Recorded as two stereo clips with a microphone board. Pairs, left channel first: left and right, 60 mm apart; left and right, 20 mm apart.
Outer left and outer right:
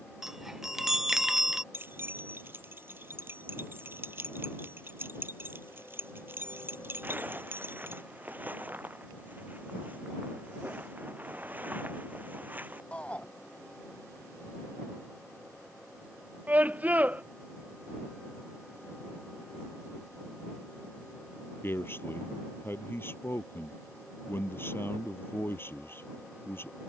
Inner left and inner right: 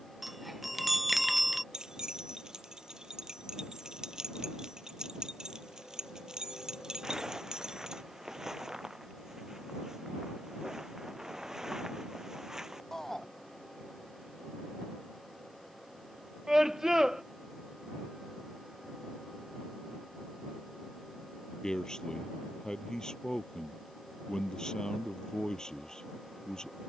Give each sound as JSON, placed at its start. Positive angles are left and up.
{"t": 0.2, "sound": "a chime", "side_deg": -5}
{"t": 1.7, "sound": "keys jangling", "side_deg": -40}
{"t": 7.0, "sound": "a zipper", "side_deg": -30}
{"t": 12.9, "sound": "a shout", "side_deg": 20}
{"t": 16.5, "sound": "a scream", "side_deg": -25}
{"t": 21.6, "sound": "a man speaking", "side_deg": 45}